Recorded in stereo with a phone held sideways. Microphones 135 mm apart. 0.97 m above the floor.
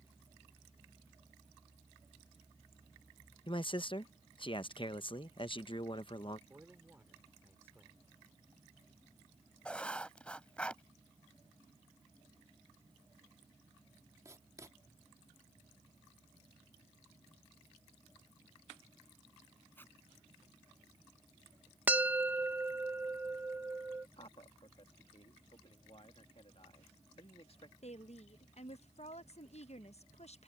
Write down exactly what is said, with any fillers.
You my sister? She asked carelessly as she drew one of her long boiling water, I exclaimed. Papa, protested Katie, opening wide her candid eyes. I didn't expect. They lead, and with frolicsome eagerness push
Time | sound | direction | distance
3.5 | a man speaking | 45° left (ahead or behind) | ?
6.5 | a man speaking | 20° right (ahead or behind) | ?
9.7 | writing | 10° left (ahead or behind) | ?
14.2 | writing | 25° right (ahead or behind) | ?
19.8 | a zipper | 15° left (ahead or behind) | ?
21.9 | a bell | 15° right (ahead or behind) | ?
24.2 | a man speaking | 50° left (ahead or behind) | ?
27.8 | a woman speaking | 60° left (ahead or behind) | ?